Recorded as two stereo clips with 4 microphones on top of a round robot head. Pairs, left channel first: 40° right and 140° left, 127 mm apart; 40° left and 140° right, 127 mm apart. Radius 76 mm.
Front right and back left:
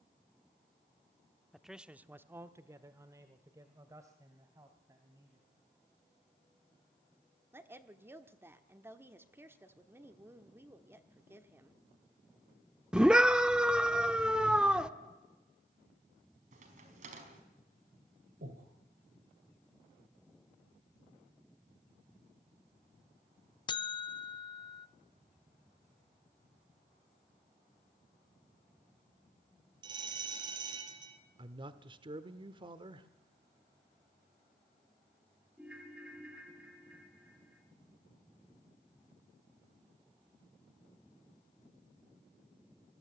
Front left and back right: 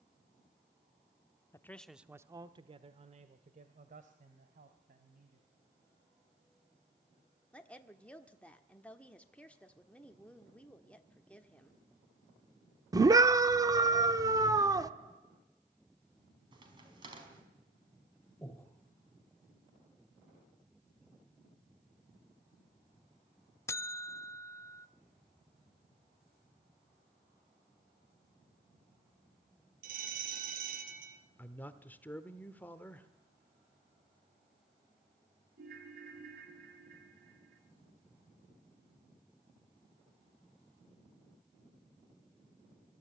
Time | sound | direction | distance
1.5 | a man speaking | 50° left | 0.8 m
7.5 | a woman speaking | 105° left | 1.3 m
12.9 | a scream | 145° right | 1.0 m
16.5 | a crack | 165° left | 4.5 m
18.4 | breathing | 125° left | 4 m
23.7 | a buzzer | 15° right | 0.6 m
29.8 | a bell | 160° right | 2.5 m
31.4 | a man speaking | 110° left | 1.1 m
35.6 | a ringtone | 135° right | 4 m